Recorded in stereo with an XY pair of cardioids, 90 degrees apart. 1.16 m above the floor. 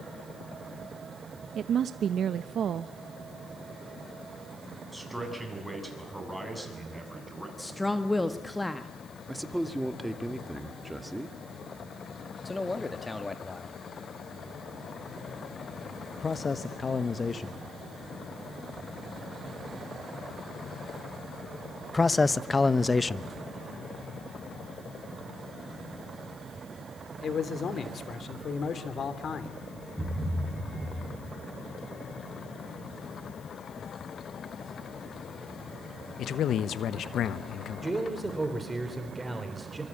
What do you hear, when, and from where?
1.6 s a woman speaking: 70° right, 0.8 m
4.9 s a man speaking: 10° right, 7.5 m
7.6 s a woman speaking: 10° left, 1.5 m
9.3 s a man speaking: 10° right, 2.0 m
12.4 s a man speaking: 15° left, 2.5 m
16.2 s a man speaking: 30° left, 1.1 m
21.9 s a man speaking: 20° left, 1.0 m
27.2 s a man speaking: 50° left, 3 m
30.0 s a thud: 10° right, 8.5 m
36.2 s a man speaking: 70° left, 1.0 m
37.8 s a man speaking: 25° right, 3.5 m